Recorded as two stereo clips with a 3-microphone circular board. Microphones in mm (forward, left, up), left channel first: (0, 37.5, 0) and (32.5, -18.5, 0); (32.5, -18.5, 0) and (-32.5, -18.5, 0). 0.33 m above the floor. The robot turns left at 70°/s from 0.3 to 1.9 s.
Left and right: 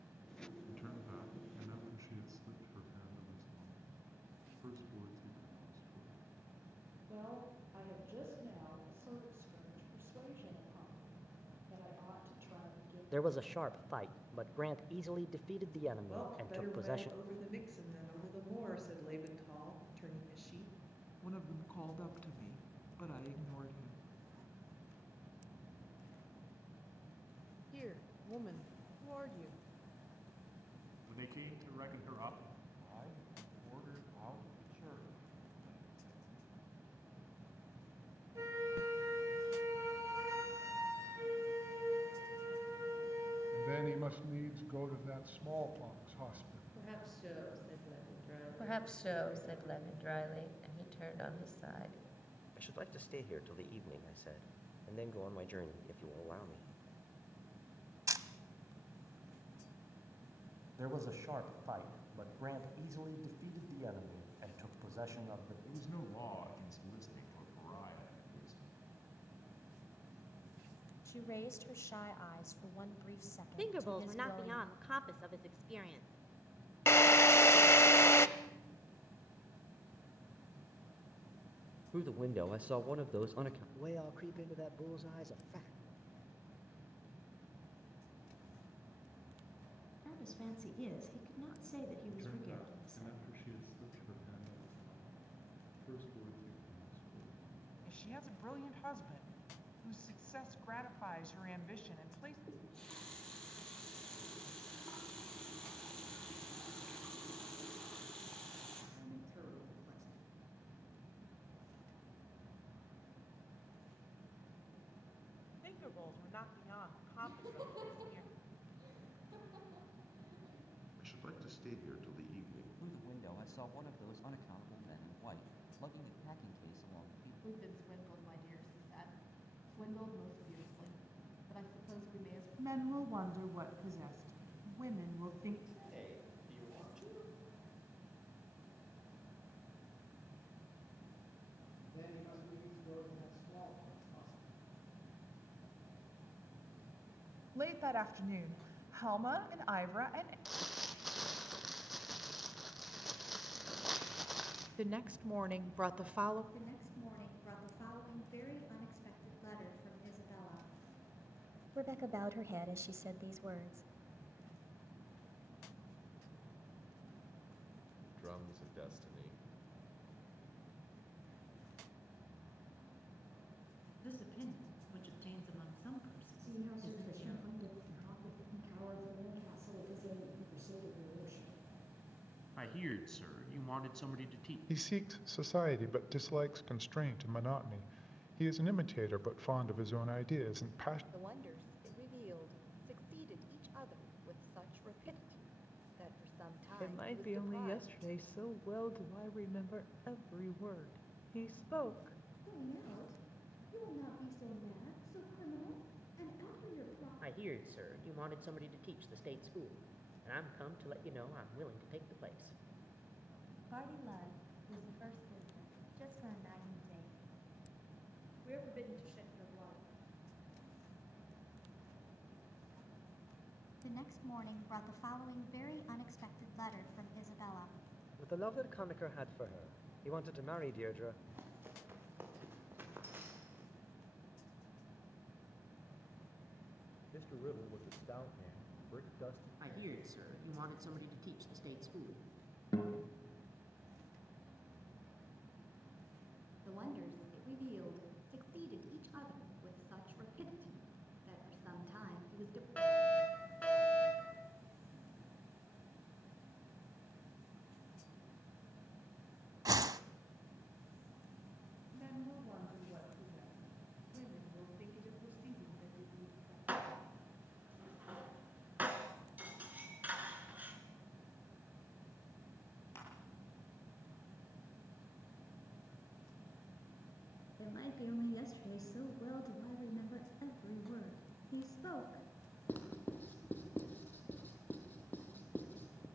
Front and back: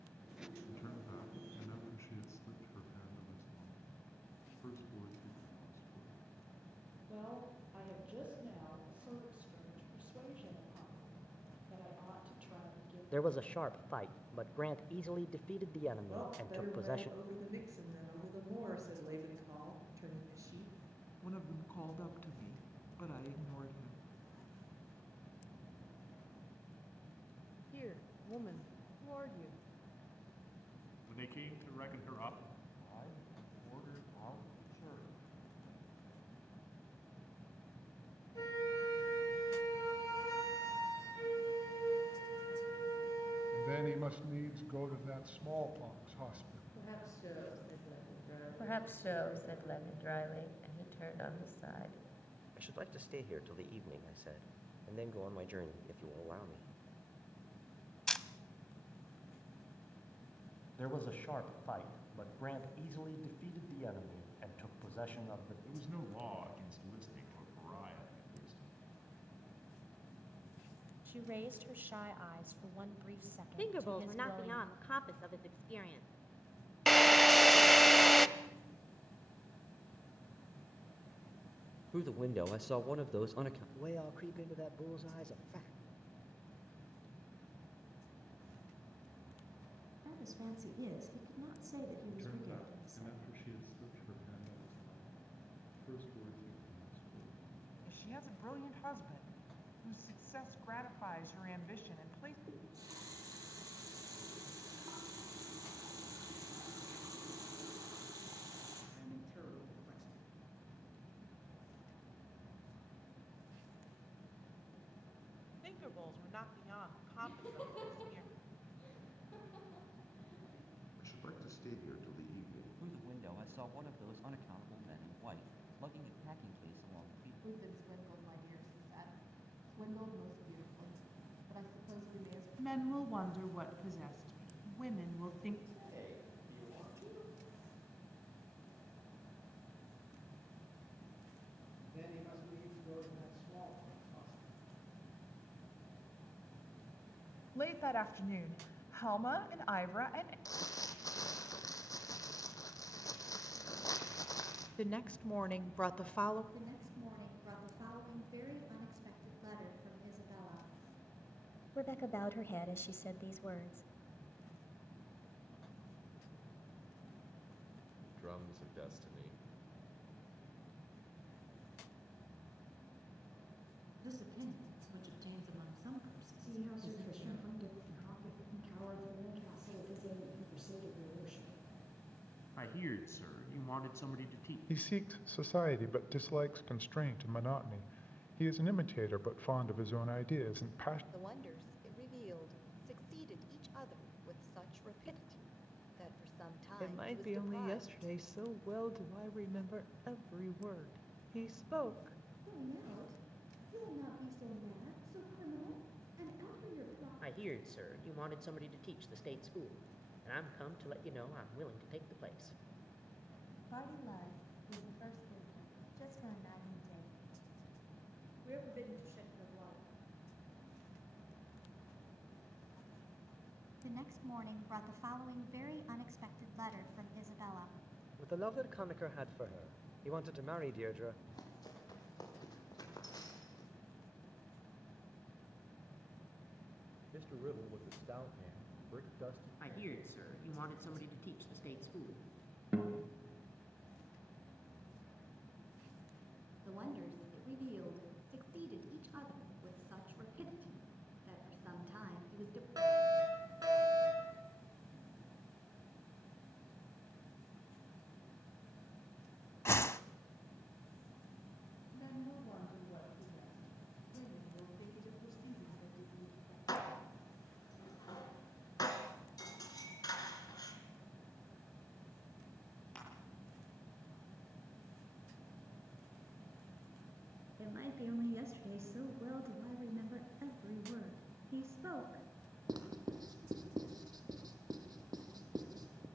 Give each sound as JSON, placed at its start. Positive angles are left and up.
{"t": 0.7, "sound": "a man speaking", "azimuth_deg": 50, "distance_m": 4.5}
{"t": 7.1, "sound": "a woman speaking", "azimuth_deg": -110, "distance_m": 9.0}
{"t": 13.1, "sound": "a man speaking", "azimuth_deg": 30, "distance_m": 0.8}
{"t": 16.1, "sound": "a woman speaking", "azimuth_deg": -145, "distance_m": 7.0}
{"t": 21.2, "sound": "a woman speaking", "azimuth_deg": 55, "distance_m": 3.0}
{"t": 27.7, "sound": "a woman speaking", "azimuth_deg": 40, "distance_m": 1.1}
{"t": 31.1, "sound": "a man speaking", "azimuth_deg": -50, "distance_m": 2.5}
{"t": 32.8, "sound": "a man speaking", "azimuth_deg": 10, "distance_m": 1.9}
{"t": 38.4, "sound": "a flute", "azimuth_deg": -20, "distance_m": 7.5}
{"t": 43.5, "sound": "a man speaking", "azimuth_deg": -115, "distance_m": 1.8}
{"t": 46.8, "sound": "a woman speaking", "azimuth_deg": 35, "distance_m": 7.0}
{"t": 48.6, "sound": "a woman speaking", "azimuth_deg": 50, "distance_m": 2.5}
{"t": 52.6, "sound": "a man speaking", "azimuth_deg": 150, "distance_m": 1.2}
{"t": 58.1, "sound": "a camera shutter", "azimuth_deg": -80, "distance_m": 1.0}
{"t": 60.8, "sound": "a man speaking", "azimuth_deg": -60, "distance_m": 2.5}
{"t": 65.7, "sound": "a man speaking", "azimuth_deg": 110, "distance_m": 3.0}
{"t": 71.0, "sound": "a woman speaking", "azimuth_deg": 135, "distance_m": 1.6}
{"t": 73.6, "sound": "a woman speaking", "azimuth_deg": 5, "distance_m": 0.9}
{"t": 76.9, "sound": "a drill", "azimuth_deg": 85, "distance_m": 0.9}
{"t": 81.9, "sound": "a man speaking", "azimuth_deg": -90, "distance_m": 0.9}
{"t": 83.8, "sound": "a man speaking", "azimuth_deg": 40, "distance_m": 1.3}
{"t": 90.0, "sound": "a woman speaking", "azimuth_deg": -160, "distance_m": 4.0}
{"t": 92.1, "sound": "a man speaking", "azimuth_deg": 60, "distance_m": 5.5}
{"t": 97.8, "sound": "a woman speaking", "azimuth_deg": 50, "distance_m": 2.0}
{"t": 102.5, "sound": "a running tap", "azimuth_deg": -160, "distance_m": 7.5}
{"t": 108.9, "sound": "a man speaking", "azimuth_deg": -95, "distance_m": 6.0}
{"t": 115.6, "sound": "a woman speaking", "azimuth_deg": 85, "distance_m": 1.9}
{"t": 117.2, "sound": "laughter", "azimuth_deg": -70, "distance_m": 9.0}
{"t": 121.0, "sound": "a man speaking", "azimuth_deg": 30, "distance_m": 4.5}
{"t": 122.8, "sound": "a man speaking", "azimuth_deg": 130, "distance_m": 2.0}
{"t": 127.4, "sound": "a woman speaking", "azimuth_deg": -160, "distance_m": 2.5}
{"t": 132.6, "sound": "a woman speaking", "azimuth_deg": -90, "distance_m": 2.5}
{"t": 135.7, "sound": "a man speaking", "azimuth_deg": -135, "distance_m": 9.0}
{"t": 141.8, "sound": "a man speaking", "azimuth_deg": 105, "distance_m": 9.0}
{"t": 147.6, "sound": "a woman speaking", "azimuth_deg": -35, "distance_m": 1.4}
{"t": 150.4, "sound": "crumpling", "azimuth_deg": 30, "distance_m": 2.0}
{"t": 154.8, "sound": "a woman speaking", "azimuth_deg": -30, "distance_m": 1.0}
{"t": 156.5, "sound": "a woman speaking", "azimuth_deg": 165, "distance_m": 6.0}
{"t": 161.8, "sound": "a woman speaking", "azimuth_deg": -35, "distance_m": 1.5}
{"t": 168.0, "sound": "a man speaking", "azimuth_deg": -115, "distance_m": 1.4}
{"t": 174.0, "sound": "a woman speaking", "azimuth_deg": 180, "distance_m": 5.0}
{"t": 176.4, "sound": "a woman speaking", "azimuth_deg": -100, "distance_m": 5.0}
{"t": 182.6, "sound": "a man speaking", "azimuth_deg": 40, "distance_m": 2.0}
{"t": 184.7, "sound": "a man speaking", "azimuth_deg": 30, "distance_m": 1.0}
{"t": 191.1, "sound": "a woman speaking", "azimuth_deg": -80, "distance_m": 1.4}
{"t": 196.8, "sound": "a woman speaking", "azimuth_deg": 105, "distance_m": 1.1}
{"t": 202.4, "sound": "a woman speaking", "azimuth_deg": 150, "distance_m": 6.0}
{"t": 207.2, "sound": "a man speaking", "azimuth_deg": -70, "distance_m": 1.2}
{"t": 213.7, "sound": "a woman speaking", "azimuth_deg": 5, "distance_m": 2.0}
{"t": 218.4, "sound": "a woman speaking", "azimuth_deg": -130, "distance_m": 6.0}
{"t": 223.8, "sound": "a woman speaking", "azimuth_deg": 145, "distance_m": 2.0}
{"t": 228.2, "sound": "a man speaking", "azimuth_deg": 135, "distance_m": 0.8}
{"t": 231.3, "sound": "running footsteps", "azimuth_deg": -5, "distance_m": 5.5}
{"t": 237.1, "sound": "a man speaking", "azimuth_deg": 140, "distance_m": 1.4}
{"t": 239.6, "sound": "a man speaking", "azimuth_deg": -50, "distance_m": 3.5}
{"t": 242.7, "sound": "a guitar", "azimuth_deg": 110, "distance_m": 4.0}
{"t": 246.7, "sound": "a woman speaking", "azimuth_deg": -120, "distance_m": 4.5}
{"t": 252.8, "sound": "a fire alarm", "azimuth_deg": -170, "distance_m": 7.0}
{"t": 259.6, "sound": "a whoosh", "azimuth_deg": -45, "distance_m": 0.7}
{"t": 261.9, "sound": "a woman speaking", "azimuth_deg": 5, "distance_m": 7.0}
{"t": 266.7, "sound": "dishes clattering", "azimuth_deg": 5, "distance_m": 3.0}
{"t": 272.9, "sound": "crushing", "azimuth_deg": 75, "distance_m": 8.5}
{"t": 277.6, "sound": "a woman speaking", "azimuth_deg": 135, "distance_m": 4.5}
{"t": 282.7, "sound": "writing", "azimuth_deg": -175, "distance_m": 3.0}